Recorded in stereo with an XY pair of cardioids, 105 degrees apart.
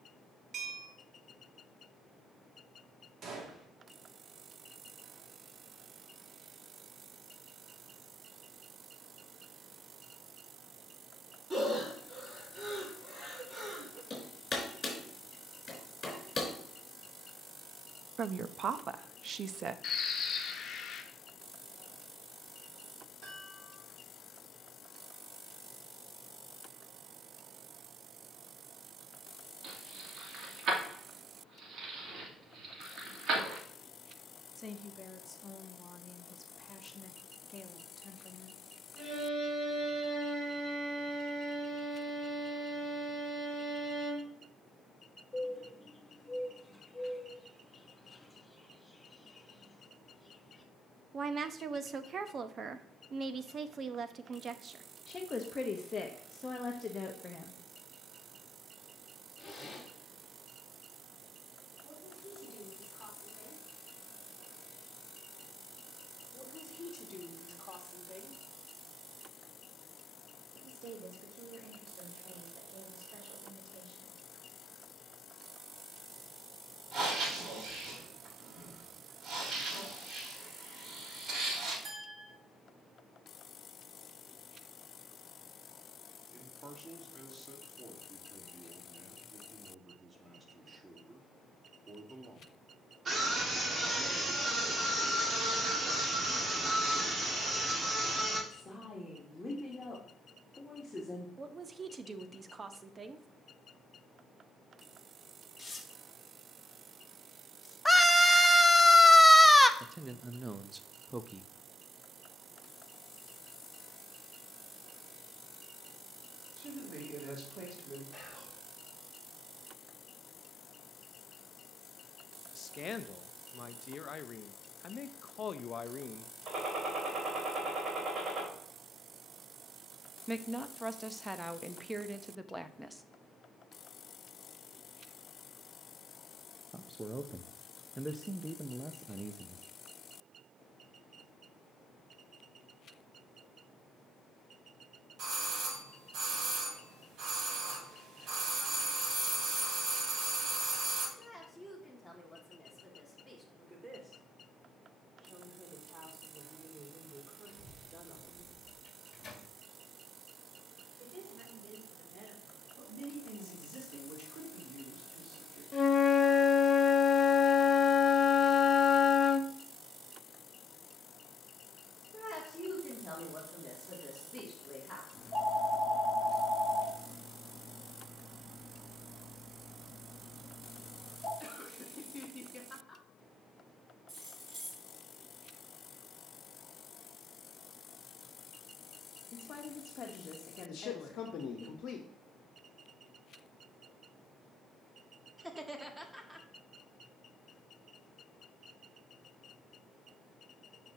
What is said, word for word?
From your papa, she said. Saint Hubert's own longing, his passionate Gaelic temperament. Why Master was so careful of her may be safely left to conjecture. Chink was pretty sick, so I left a note for him. What was he to do with this costly thing? He stated his peculiar interest in trade that gave him a special invitation. Parcels as set forth, returned the old man, looking over his master's shoulder, or the law. Sighing, leaping up, voices, and what was he to do with these costly things? Ah! Attendant unknowns, Pokey. Certainly it has placed him in scandal, my dear Irene. I may call you Irene. McNutt thrust his head out and peered into the blackness. Shops were open, and there seemed even less uneasiness. In spite of its prejudice against the ship's Edward. Company complete.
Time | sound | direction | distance
0.5 | a bell | 50° right | 2 m
3.2 | a gunshot | 60° right | 1.9 m
11.5 | breathing | 25° right | 4 m
14.1 | hammering | 35° left | 3.5 m
18.2 | a woman speaking | 55° right | 0.5 m
19.8 | a bird | 60° left | 1.1 m
23.2 | a chime | 55° right | 3.5 m
29.6 | keys jangling | 65° right | 2.5 m
34.5 | a woman speaking | 20° left | 1.0 m
39.0 | a violin | 5° right | 3 m
45.3 | a bird | 5° left | 0.9 m
51.1 | a woman speaking | 50° right | 0.7 m
55.1 | a woman speaking | 30° left | 0.8 m
59.4 | a zipper | 25° left | 2.5 m
61.8 | a woman speaking | 5° right | 3 m
66.3 | a woman speaking | 35° left | 1.8 m
70.5 | a woman speaking | 60° right | 2.5 m
76.9 | breathing | 55° right | 3.5 m
81.8 | a clink | 50° right | 3.5 m
86.3 | a man speaking | 25° right | 1.6 m
93.0 | a scream | 45° right | 1.6 m
98.5 | a woman speaking | 20° left | 1.8 m
101.4 | a woman speaking | 35° right | 0.8 m
105.6 | tearing paper | 15° left | 1.6 m
107.8 | a scream | 5° left | 0.7 m
109.8 | a man speaking | 20° right | 0.5 m
116.6 | a man speaking | 50° right | 2.5 m
118.1 | whispering | straight ahead | 2.5 m
122.5 | a man speaking | 45° left | 0.6 m
126.5 | a gunshot | 50° right | 3.5 m
130.3 | a woman speaking | 5° right | 0.7 m
136.7 | a man speaking | 15° right | 0.5 m
145.2 | a doorbell | 65° right | 2.5 m
151.2 | a woman speaking | 10° left | 1.9 m
153.6 | a woman speaking | 20° right | 2.5 m
157.4 | a child speaking | 15° right | 3.5 m
158.8 | a microwave | 40° left | 1.9 m
161.0 | a woman speaking | 50° right | 3 m
162.8 | a man speaking | 70° right | 2.5 m
165.7 | a flute | 35° left | 0.7 m
172.1 | a woman speaking | 5° left | 2 m
175.1 | a phone ringing | 15° left | 1.8 m
181.4 | laughter | 20° left | 1.8 m
184.1 | keys jangling | 35° right | 4 m
189.3 | a woman speaking | 50° left | 1.2 m
190.7 | a man speaking | 65° left | 1.1 m
195.4 | laughter | 10° right | 1.5 m